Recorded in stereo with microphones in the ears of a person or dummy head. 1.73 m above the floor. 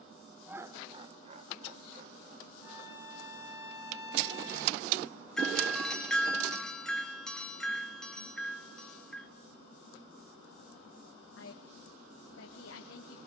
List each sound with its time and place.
0.5 s laughter: 10° right (ahead or behind), 1.5 m; by 3.1 s 55° right (ahead or behind), 5 m
2.6 s a violin: 15° right (ahead or behind), 4 m
5.4 s a doorbell: 5° left (ahead or behind), 1.7 m
11.4 s a woman speaking: 85° left, 2.5 m